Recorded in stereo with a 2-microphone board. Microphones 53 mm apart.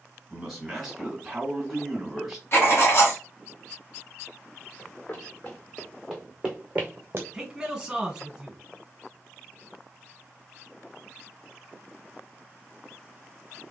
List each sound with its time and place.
0.3 s a man speaking: 5° right (ahead or behind), 1.6 m
2.5 s writing: 55° left (ahead or behind), 1.2 m
4.8 s running footsteps: 50° left (ahead or behind), 1.4 m; by 7.2 s 45° right (ahead or behind), 1.0 m
7.3 s a man speaking: 5° right (ahead or behind), 1.3 m